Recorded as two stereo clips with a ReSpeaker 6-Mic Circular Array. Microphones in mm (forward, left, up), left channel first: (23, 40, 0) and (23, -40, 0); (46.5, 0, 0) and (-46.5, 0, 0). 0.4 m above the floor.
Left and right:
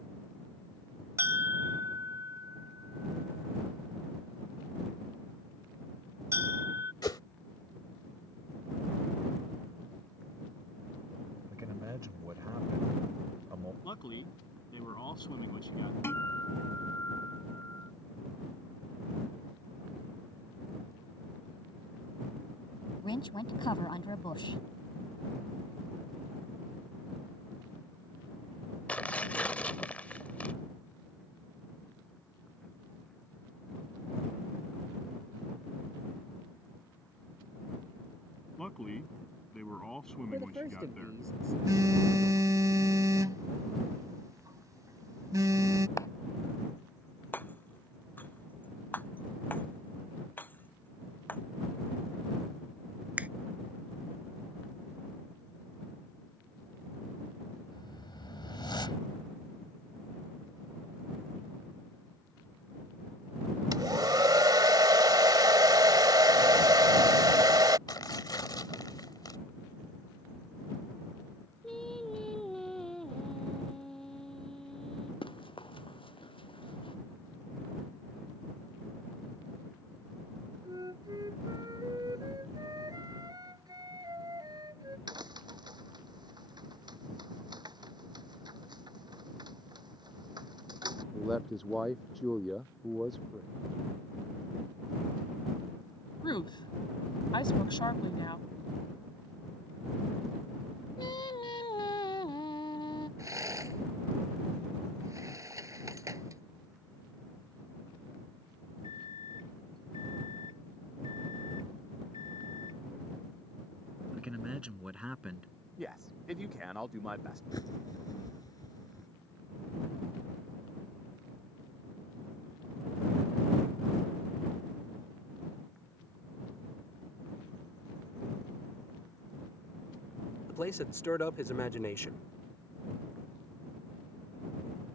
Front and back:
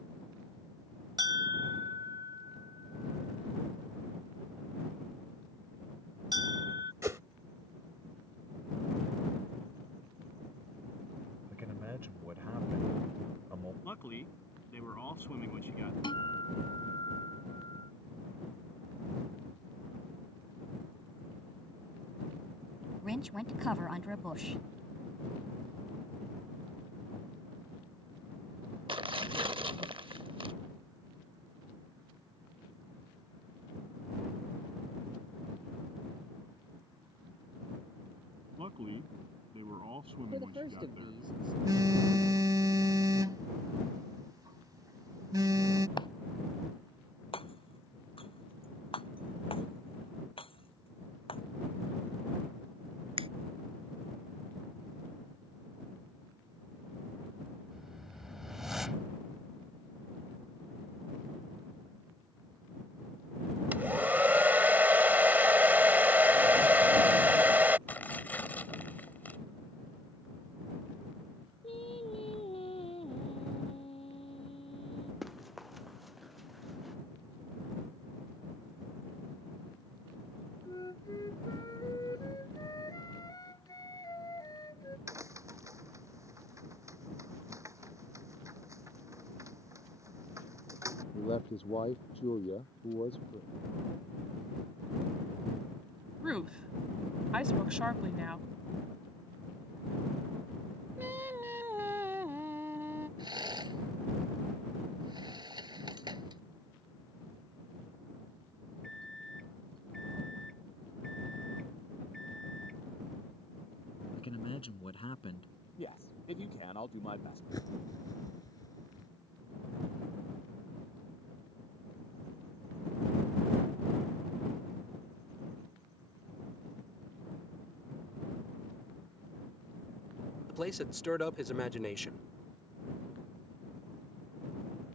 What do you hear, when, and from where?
1.2 s a bell: 145° right
7.0 s a whoosh: 125° left
11.5 s a man speaking: 120° right
13.8 s a man speaking: 65° left
16.0 s a guitar: 30° left
23.0 s a woman speaking: 95° left
28.9 s tearing paper: 160° left
38.6 s a man speaking: 175° left
40.3 s a man speaking: 140° right
41.6 s a phone buzzing: 135° right
46.0 s a clap: 35° left
47.3 s hammering: 20° left
53.2 s a finger snap: 160° right
57.7 s a whoosh: 95° left
63.7 s a hair dryer: 110° right
67.9 s tearing paper: 65° left
71.6 s singing: 5° left
75.2 s running footsteps: 90° left
80.7 s a flute: 50° right
85.1 s a crack: 120° right
91.1 s a man speaking: straight ahead
96.2 s a woman speaking: 100° left
101.0 s singing: 115° left
103.2 s a rattle: 140° right
108.8 s a microwave: 85° right
114.1 s a man speaking: 10° right
115.8 s a man speaking: 5° right
117.5 s a bird: 50° left
130.5 s a man speaking: 90° left